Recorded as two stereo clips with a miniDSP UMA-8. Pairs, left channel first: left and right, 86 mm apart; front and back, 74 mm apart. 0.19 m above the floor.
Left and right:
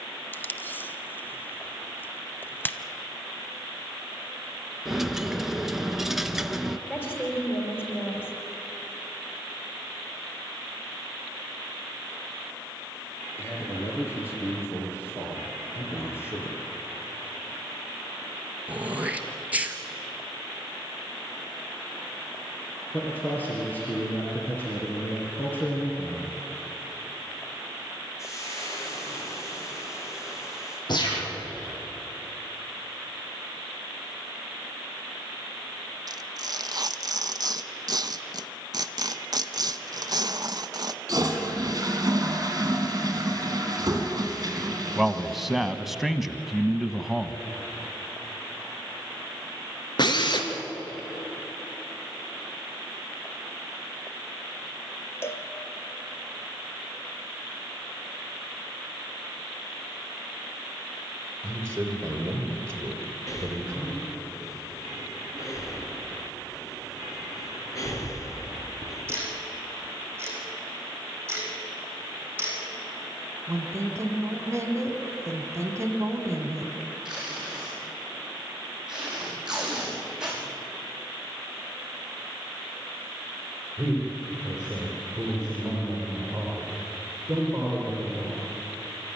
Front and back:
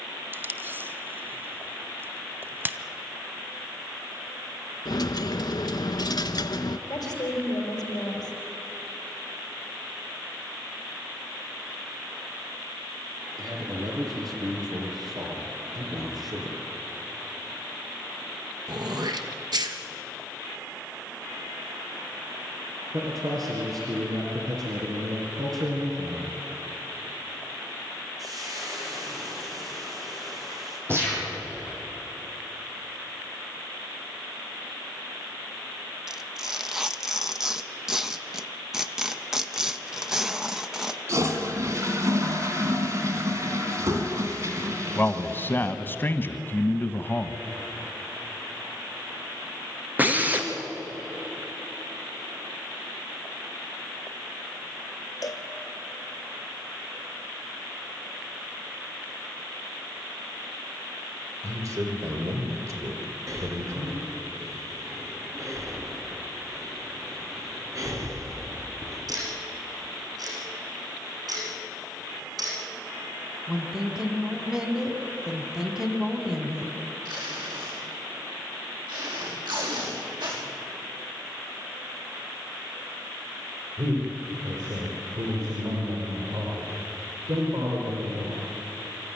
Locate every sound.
0.3 s tape being pulled: 140° left, 0.7 m
4.8 s a dropped coin: 5° right, 0.9 m
6.9 s a woman speaking: 25° left, 5.5 m
13.4 s a man speaking: 150° left, 5 m
18.7 s throat clearing: 160° right, 1.8 m
22.9 s a man speaking: 160° left, 3 m
28.2 s frying: 145° left, 5.5 m
30.9 s a gunshot: 125° left, 7.5 m
36.1 s tearing paper: 100° right, 0.8 m
41.1 s a toilet flushing: 135° right, 3 m
45.0 s a man speaking: 5° right, 1.0 m
50.0 s a drill: 115° left, 2.5 m
55.2 s a cowbell: 30° left, 1.2 m
61.4 s a man speaking: 150° right, 4 m
63.3 s breathing: 140° left, 2.5 m
69.1 s ticking: 155° right, 8.5 m
73.5 s a woman speaking: 105° right, 1.9 m
77.0 s tape being pulled: 170° right, 6 m
83.8 s a man speaking: 160° right, 5.5 m